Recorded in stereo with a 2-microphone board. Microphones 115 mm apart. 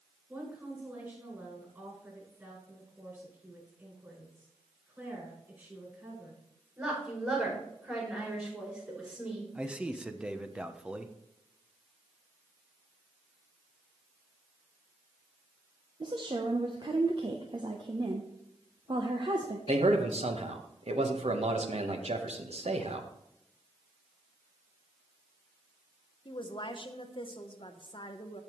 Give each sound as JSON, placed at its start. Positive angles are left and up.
{"t": 0.3, "sound": "a woman speaking", "side_deg": -20, "distance_m": 5.5}
{"t": 6.8, "sound": "a woman speaking", "side_deg": -5, "distance_m": 5.5}
{"t": 9.6, "sound": "a man speaking", "side_deg": -10, "distance_m": 0.8}
{"t": 16.0, "sound": "a woman speaking", "side_deg": -40, "distance_m": 0.7}
{"t": 19.7, "sound": "a man speaking", "side_deg": -65, "distance_m": 1.1}
{"t": 26.2, "sound": "a woman speaking", "side_deg": 45, "distance_m": 0.9}